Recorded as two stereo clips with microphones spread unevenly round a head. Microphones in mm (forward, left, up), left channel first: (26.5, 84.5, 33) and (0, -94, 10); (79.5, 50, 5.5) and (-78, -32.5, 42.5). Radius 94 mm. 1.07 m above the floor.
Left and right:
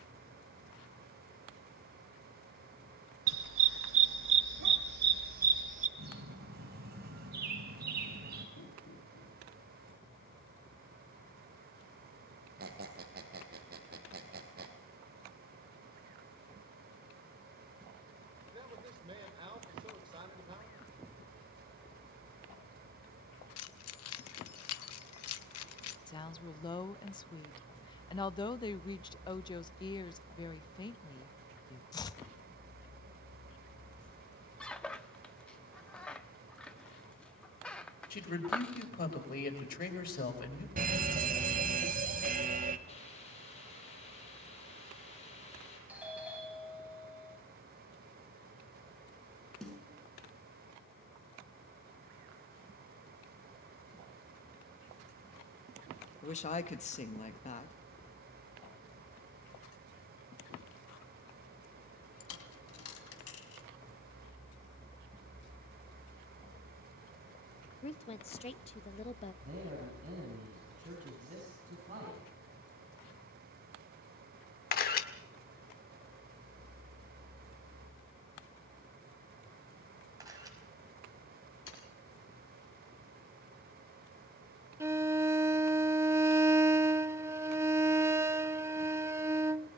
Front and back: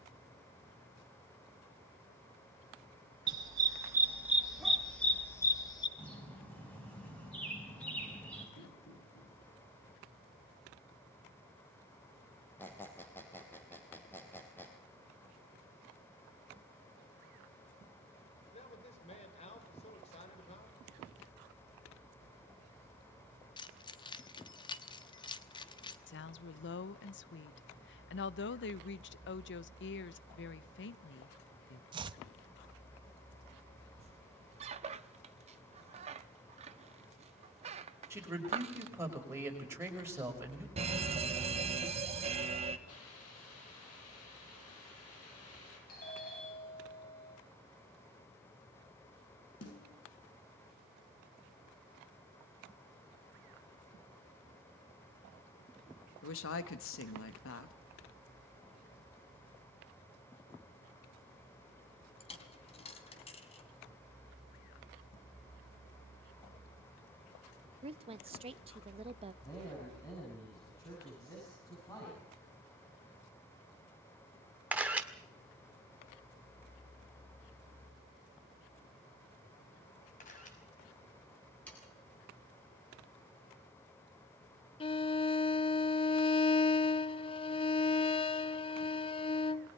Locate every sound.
3.3 s a dog barking: 90° right, 2.5 m; by 5.9 s 45° right, 2.5 m
6.0 s a bird: 55° right, 5 m
8.6 s knocking: 60° left, 10 m
12.6 s a squeak: 55° right, 3.5 m
18.5 s a man speaking: 30° right, 4 m
23.6 s keys jangling: 95° left, 1.2 m
26.1 s a woman speaking: 10° left, 0.7 m
31.9 s chopping: 150° left, 0.5 m
34.0 s a squeak: 160° left, 0.8 m
38.1 s a woman speaking: 130° left, 5 m
40.8 s a fire alarm: 90° right, 1.9 m
42.9 s a hiss: 25° left, 8.5 m
45.9 s a doorbell: 15° right, 8.5 m
49.6 s a snare drum: 5° right, 7 m
56.2 s a woman speaking: 25° left, 1.2 m
62.2 s a dropped coin: 90° left, 2.5 m
67.8 s a woman speaking: 145° left, 1.1 m
69.4 s a man speaking: 45° right, 8 m
74.7 s a camera shutter: 125° left, 1.7 m
80.2 s a camera shutter: 25° right, 5 m
81.7 s sawing: 110° left, 7.5 m
84.8 s a violin: 25° right, 0.5 m